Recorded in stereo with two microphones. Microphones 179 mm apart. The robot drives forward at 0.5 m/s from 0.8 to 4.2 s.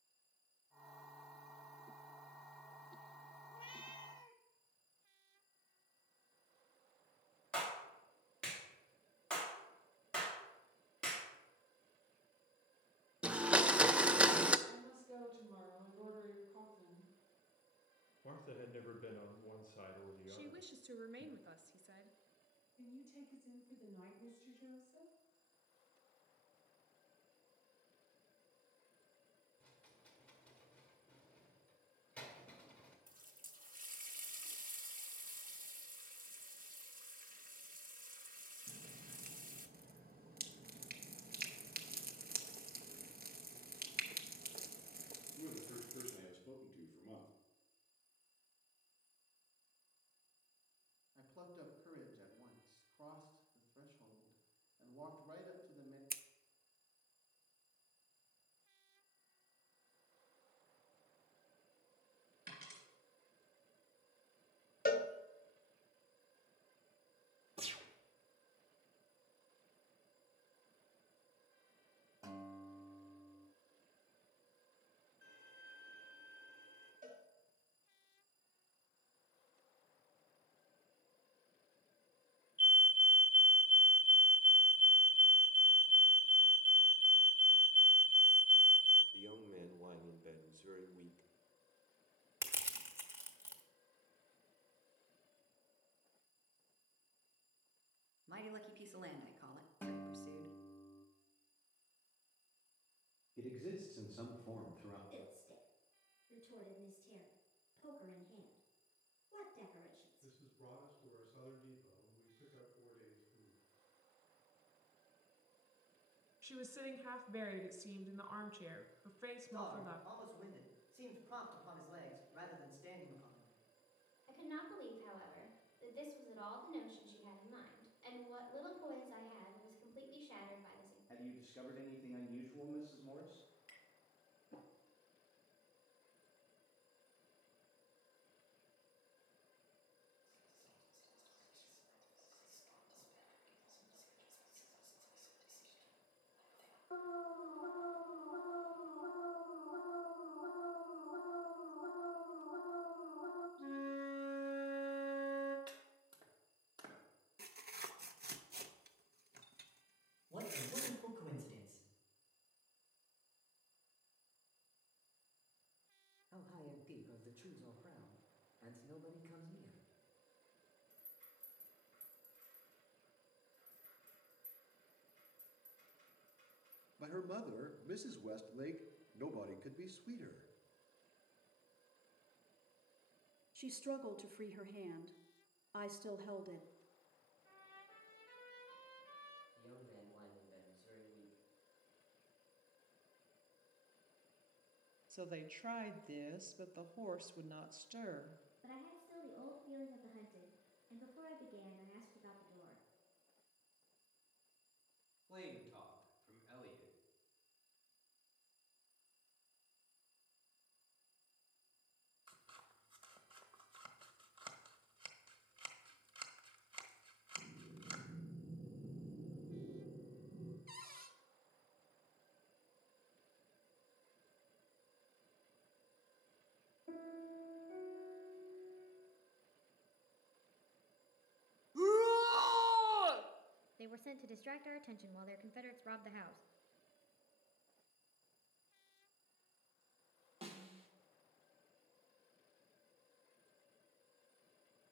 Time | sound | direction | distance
3.5 | a cat meowing | 30° left (ahead or behind) | 0.6 m
7.5 | a clap | 5° left (ahead or behind) | 3 m
13.2 | a blender | 5° right (ahead or behind) | 0.5 m
14.7 | a woman speaking | 25° right (ahead or behind) | 5 m
18.2 | a man speaking | 50° left (ahead or behind) | 1.0 m
20.3 | a woman speaking | 85° right | 0.8 m
22.8 | a woman speaking | 45° left (ahead or behind) | 5.5 m
29.6 | a rattle | 10° left (ahead or behind) | 1.8 m
33.1 | a running tap | 50° right (ahead or behind) | 0.9 m
38.7 | dripping | 55° right (ahead or behind) | 0.8 m
45.4 | a man speaking | 45° left (ahead or behind) | 3.5 m
51.1 | a man speaking | 25° right (ahead or behind) | 2.5 m
56.1 | scissors | 55° right (ahead or behind) | 0.5 m
62.5 | a dropped coin | 55° right (ahead or behind) | 3 m
64.8 | a cowbell | 55° left (ahead or behind) | 0.8 m
67.6 | a gunshot | 35° right (ahead or behind) | 0.9 m
72.2 | a guitar | 20° right (ahead or behind) | 1.3 m
75.2 | a violin | 50° right (ahead or behind) | 2.5 m
77.0 | a cowbell | 45° right (ahead or behind) | 1.7 m
82.6 | a fire alarm | 10° right (ahead or behind) | 1.4 m
89.1 | a man speaking | 45° right (ahead or behind) | 0.9 m
92.4 | crushing | 15° right (ahead or behind) | 1.1 m
98.3 | a woman speaking | 80° right | 1.2 m
99.8 | a guitar | 10° left (ahead or behind) | 0.9 m
103.4 | a man speaking | 10° left (ahead or behind) | 2 m
105.1 | a woman speaking | 40° left (ahead or behind) | 5.5 m
110.2 | a man speaking | 40° left (ahead or behind) | 4 m
116.4 | a woman speaking | 15° right (ahead or behind) | 1.2 m
119.5 | a man speaking | 10° right (ahead or behind) | 4.5 m
124.3 | a woman speaking | 25° left (ahead or behind) | 4.5 m
131.1 | a man speaking | 15° left (ahead or behind) | 1.6 m
133.7 | tapping | 50° left (ahead or behind) | 2 m
140.3 | whispering | 50° right (ahead or behind) | 5 m
146.9 | an alarm | 50° left (ahead or behind) | 0.7 m
153.6 | a flute | 65° right (ahead or behind) | 1.6 m
155.7 | chopping | 25° right (ahead or behind) | 1.8 m
157.4 | tearing paper | 65° right (ahead or behind) | 0.7 m
160.3 | a man speaking | 40° right (ahead or behind) | 5 m
166.3 | a man speaking | 10° right (ahead or behind) | 2.5 m
170.9 | a rattle | 45° right (ahead or behind) | 4.5 m
177.0 | a man speaking | 65° right (ahead or behind) | 0.8 m
183.6 | a woman speaking | 55° right (ahead or behind) | 0.8 m
187.4 | a trumpet | 25° left (ahead or behind) | 6 m
189.6 | a man speaking | 25° left (ahead or behind) | 5.5 m
195.1 | a woman speaking | 50° right (ahead or behind) | 0.7 m
198.6 | a woman speaking | 65° right (ahead or behind) | 1.3 m
205.3 | a man speaking | 30° right (ahead or behind) | 4 m
212.3 | scissors | 25° right (ahead or behind) | 1.0 m
217.4 | breathing | 50° right (ahead or behind) | 1.4 m
220.7 | a cupboard door | 55° right (ahead or behind) | 0.9 m
226.9 | a piano | 45° right (ahead or behind) | 3 m
231.8 | a shout | 20° right (ahead or behind) | 0.6 m
233.8 | a woman speaking | 60° right (ahead or behind) | 0.5 m
240.4 | a snare drum | 35° right (ahead or behind) | 1.4 m